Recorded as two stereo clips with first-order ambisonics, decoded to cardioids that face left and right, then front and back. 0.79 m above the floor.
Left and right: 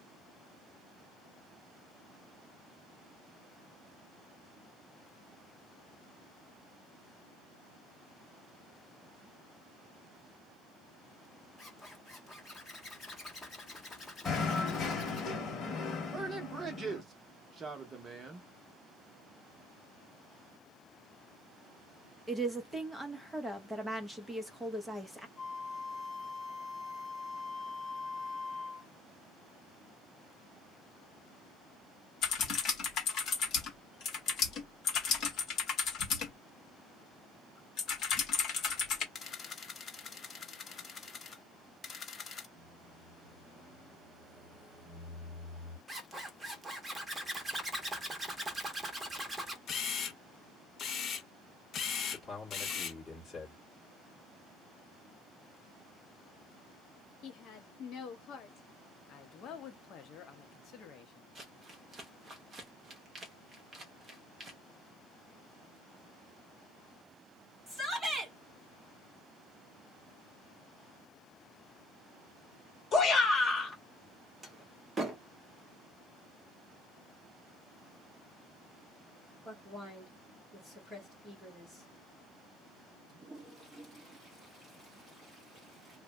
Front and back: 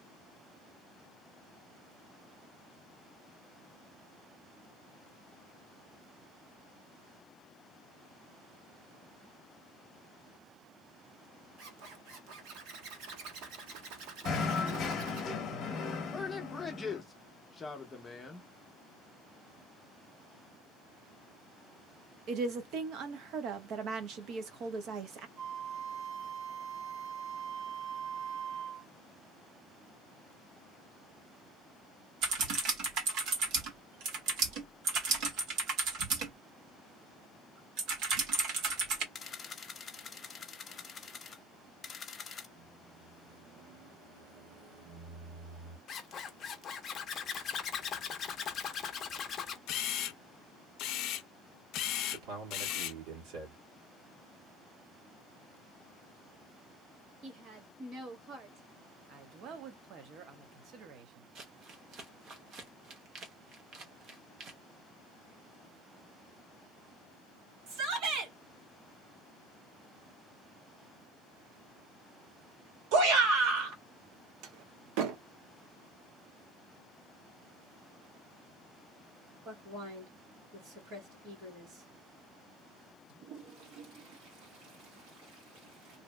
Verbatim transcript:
Burning bridges! Shouted the man. It is a thing unheard of that a man should be as cold as ice. Plowman agreed and said, "He had no heart. I dwell with pleasure on the consideration." Stop it! Hoo-yah! Buck whined with suppressed eagerness.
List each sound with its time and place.
11.6 s a zipper: 170° left, 1.4 m
14.2 s knocking: 45° left, 0.9 m
16.1 s a man speaking: 55° right, 0.7 m
22.3 s a woman speaking: 175° right, 0.7 m
25.4 s a flute: 165° left, 1.6 m
32.2 s typing on a keyboard: 145° left, 1.1 m
39.1 s a camera shutter: 50° left, 0.6 m
42.6 s a microwave: 160° right, 1.4 m
45.9 s a zipper: 20° right, 0.7 m
49.7 s a camera shutter: 30° left, 0.6 m
52.1 s a man speaking: 170° left, 1.5 m
57.2 s a woman speaking: 130° left, 1.1 m
59.1 s a man speaking: 135° left, 0.8 m
61.4 s crumpling: 155° right, 1.0 m
67.7 s a shout: 160° right, 1.9 m
72.9 s a shout: 160° left, 1.7 m
74.4 s a door slam: 170° right, 0.8 m
79.5 s a woman speaking: 165° right, 1.7 m
83.1 s a toilet flushing: 160° right, 1.9 m